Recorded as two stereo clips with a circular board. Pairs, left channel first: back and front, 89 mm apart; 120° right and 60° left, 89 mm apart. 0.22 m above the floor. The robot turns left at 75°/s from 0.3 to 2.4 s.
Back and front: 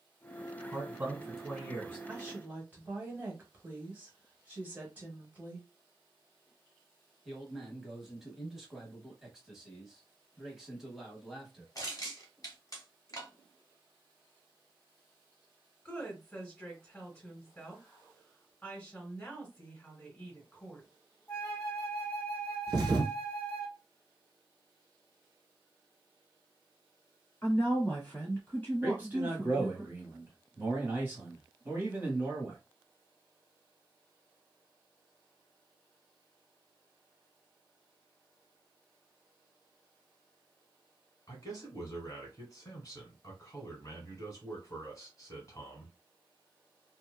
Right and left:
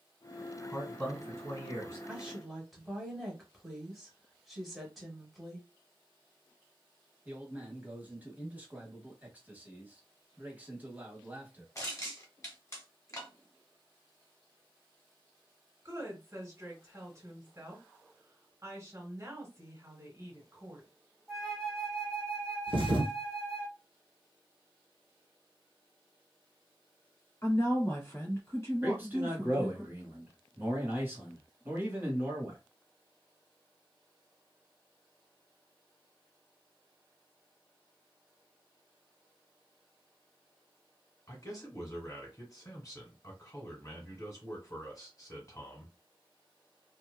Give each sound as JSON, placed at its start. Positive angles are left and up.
{"t": 0.7, "sound": "a man speaking", "azimuth_deg": -35, "distance_m": 1.9}
{"t": 2.1, "sound": "a woman speaking", "azimuth_deg": -10, "distance_m": 1.1}
{"t": 7.2, "sound": "a man speaking", "azimuth_deg": 80, "distance_m": 1.0}
{"t": 11.8, "sound": "crushing", "azimuth_deg": -160, "distance_m": 1.4}
{"t": 15.8, "sound": "a woman speaking", "azimuth_deg": 110, "distance_m": 1.7}
{"t": 21.3, "sound": "a flute", "azimuth_deg": 130, "distance_m": 1.9}
{"t": 22.7, "sound": "a thud", "azimuth_deg": 40, "distance_m": 0.6}
{"t": 27.4, "sound": "a woman speaking", "azimuth_deg": -130, "distance_m": 1.6}
{"t": 28.8, "sound": "a man speaking", "azimuth_deg": 30, "distance_m": 1.5}
{"t": 41.3, "sound": "a man speaking", "azimuth_deg": -150, "distance_m": 1.5}